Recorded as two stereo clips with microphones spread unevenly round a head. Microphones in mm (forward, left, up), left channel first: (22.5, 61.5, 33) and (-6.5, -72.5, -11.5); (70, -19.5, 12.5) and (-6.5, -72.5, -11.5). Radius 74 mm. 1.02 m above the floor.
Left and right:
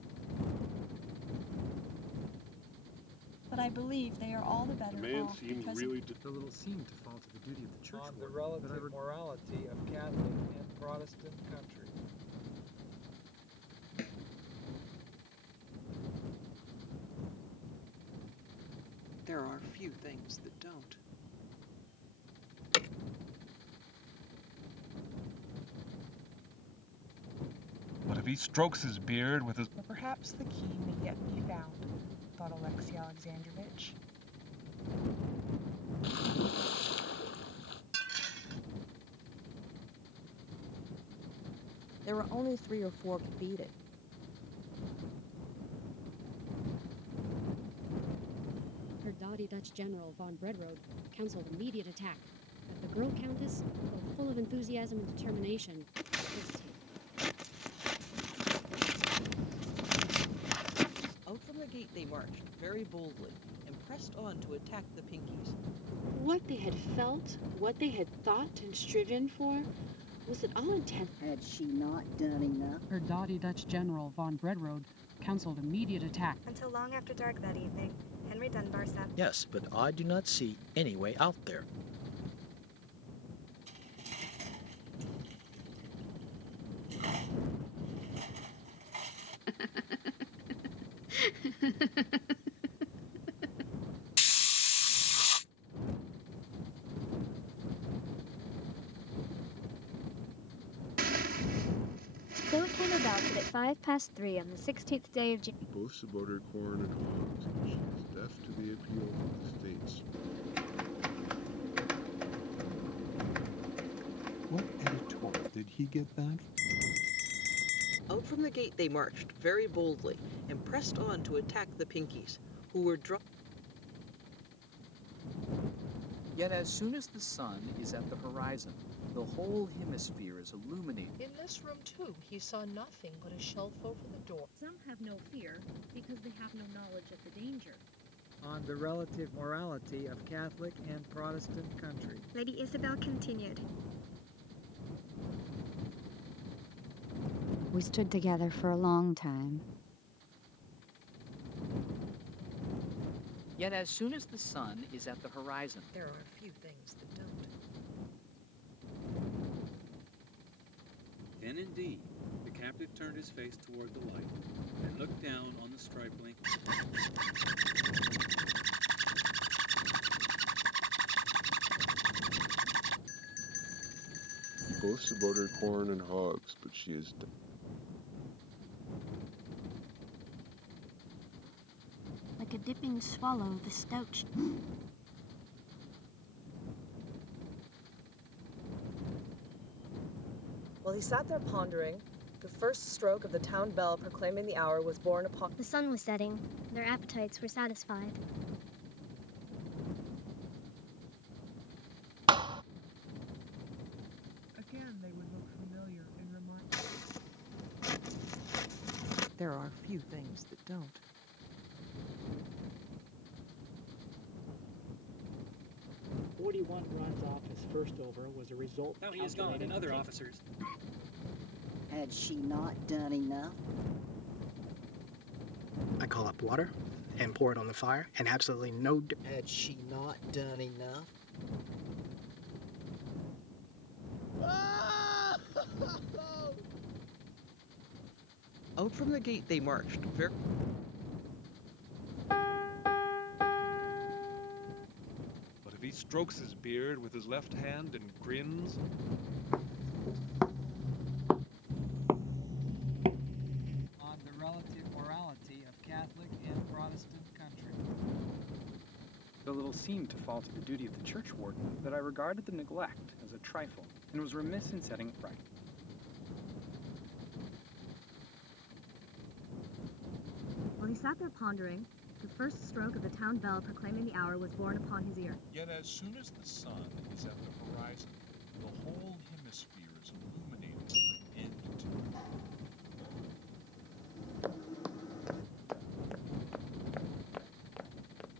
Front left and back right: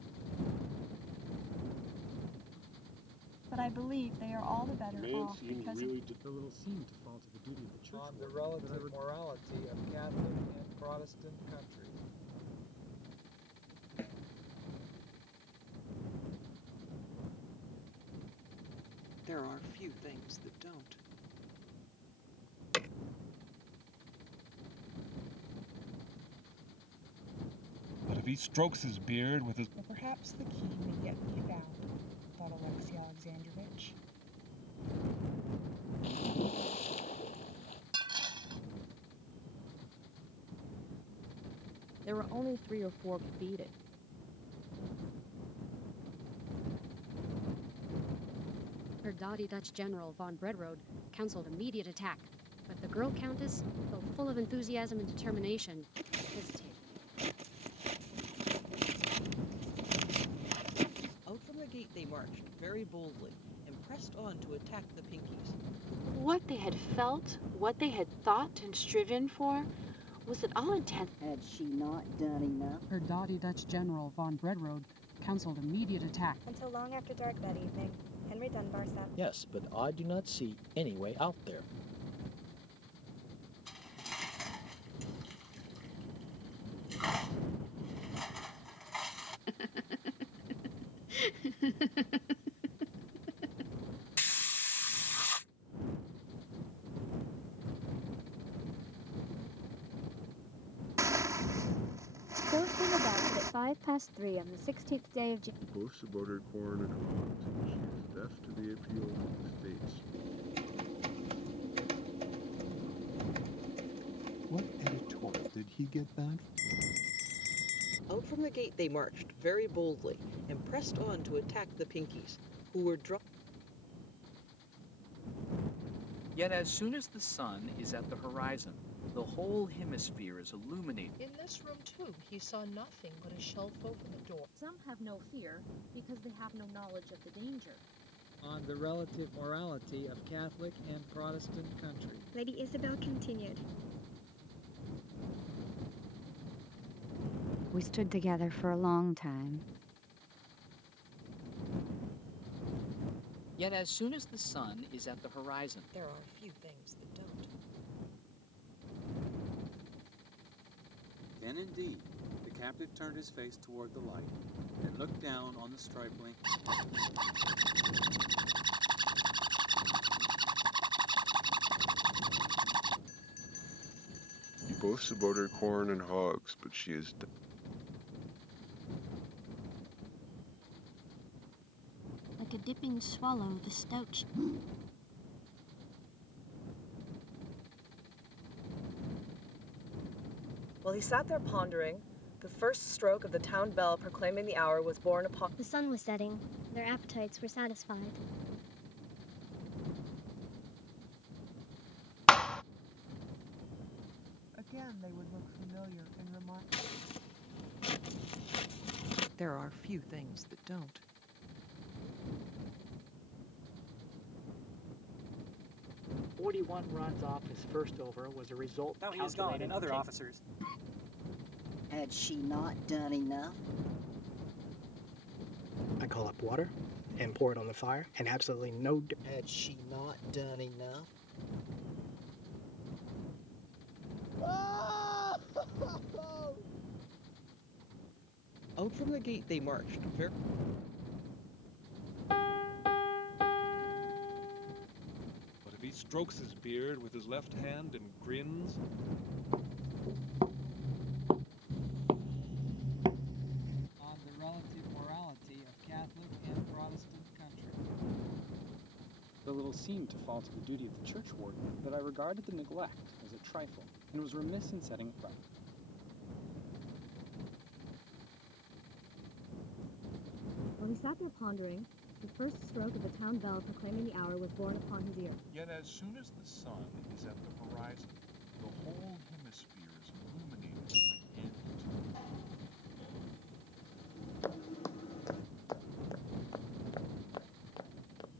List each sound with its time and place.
3.5 s a woman speaking: 130° left
4.9 s a man speaking: 165° left
6.2 s a man speaking: 150° left
7.9 s a man speaking: 15° right
14.0 s a snare drum: 110° left
19.3 s a woman speaking: 40° left
22.7 s hammering: 110° left
28.1 s a man speaking: 175° left
29.8 s a woman speaking: 170° left
36.0 s a splash: 75° left
37.9 s dishes clattering: 105° right
42.0 s a woman speaking: 160° left
49.0 s a woman speaking: 65° right
56.0 s scissors: 160° left
61.3 s a woman speaking: 20° left
66.1 s a woman speaking: 65° right
71.2 s a man speaking: 110° left
72.9 s a woman speaking: 15° right
76.5 s a woman speaking: 90° left
79.2 s a man speaking: 95° left
83.7 s cutlery clinking: 55° right
89.5 s laughter: 50° left
94.2 s a hiss: 115° left
101.0 s tearing paper: 90° right
102.5 s a woman speaking: 145° left
105.6 s a man speaking: 130° left
110.1 s typing on a keyboard: straight behind
114.5 s a man speaking: 35° left
116.6 s a bell: 65° left
118.1 s a woman speaking: 65° left
126.4 s a man speaking: 40° right
131.2 s a woman speaking: 30° left
134.6 s a woman speaking: 100° right
138.4 s a man speaking: 5° left
142.3 s a woman speaking: 65° left
147.7 s a woman speaking: 145° left
153.6 s a man speaking: 5° right
155.9 s a woman speaking: 130° right
161.4 s a man speaking: 100° right
166.4 s a zipper: 105° right
173.1 s a bell: 85° left
174.7 s a man speaking: 50° right
182.4 s a woman speaking: 5° left
184.3 s a whoosh: 145° left
190.8 s a woman speaking: 35° right
195.6 s a woman speaking: 45° left
202.3 s a thud: 35° right
204.5 s a woman speaking: 90° right
206.7 s scissors: 5° left
209.4 s a woman speaking: 80° right
216.4 s a man speaking: 65° right
219.0 s a man speaking: 85° right
220.6 s a cough: 5° right
221.9 s a man speaking: 35° right
226.0 s a man speaking: 80° left
229.2 s a man speaking: 45° left
234.4 s crying: 100° left
238.8 s a woman speaking: 65° left
242.3 s a piano: 15° left
245.7 s a man speaking: 45° left
249.2 s footsteps: 155° left; by 253.9 s 90° right
254.0 s a man speaking: 60° left
259.5 s a man speaking: 160° left
270.8 s a woman speaking: 90° left
275.5 s a man speaking: 125° left
280.9 s a sliding door: 10° left
284.4 s footsteps: 15° right; by 288.3 s straight ahead